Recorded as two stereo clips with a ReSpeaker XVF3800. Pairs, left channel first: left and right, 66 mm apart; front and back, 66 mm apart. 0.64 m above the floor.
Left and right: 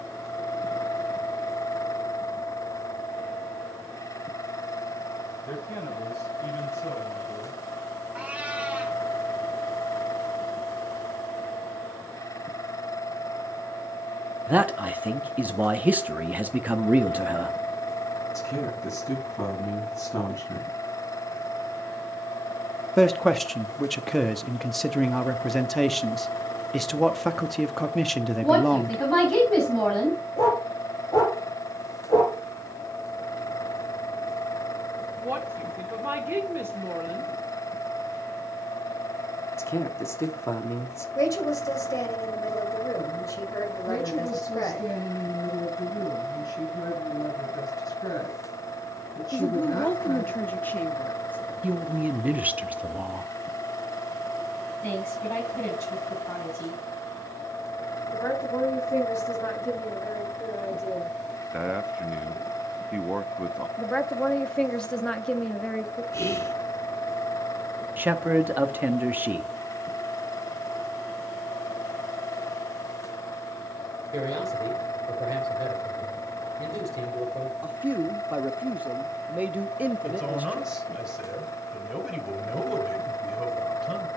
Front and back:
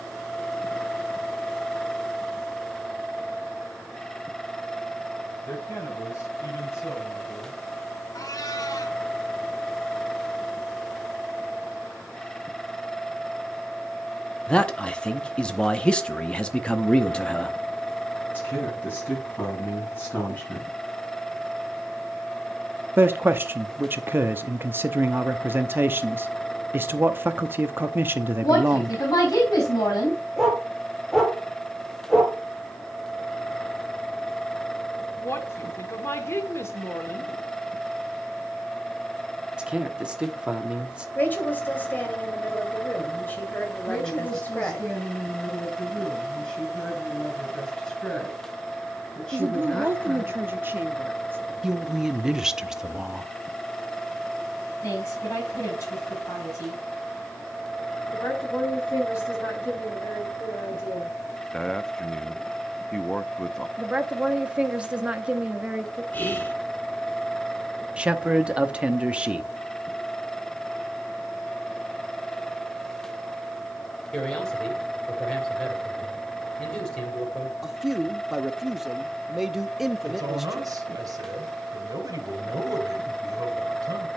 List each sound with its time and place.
5.4 s a man speaking: 50° left, 5.5 m; by 7.6 s 40° left, 4.5 m
8.2 s a cat meowing: 20° right, 1.5 m
14.5 s a man speaking: 60° right, 0.7 m
18.3 s a man speaking: 60° left, 6 m
23.0 s a man speaking: straight behind, 0.8 m
28.4 s a woman speaking: 15° left, 4 m
30.4 s a dog barking: 85° left, 4 m
35.2 s a woman speaking: 45° right, 2 m
39.5 s a man speaking: 110° left, 1.3 m
41.1 s a woman speaking: 60° left, 2.5 m
43.9 s a woman speaking: 75° left, 7 m
49.3 s a woman speaking: 140° left, 0.8 m
51.6 s a woman speaking: 110° right, 0.7 m
54.8 s a woman speaking: 45° left, 5.5 m
58.1 s a woman speaking: 45° left, 4.5 m
61.5 s a man speaking: 65° right, 0.5 m
63.8 s a woman speaking: 145° left, 0.9 m
66.1 s whispering: 55° left, 1.1 m
68.0 s a man speaking: 120° right, 0.8 m
74.1 s a man speaking: 80° right, 3 m
77.6 s a man speaking: 100° right, 0.5 m
80.0 s a man speaking: 170° right, 2.5 m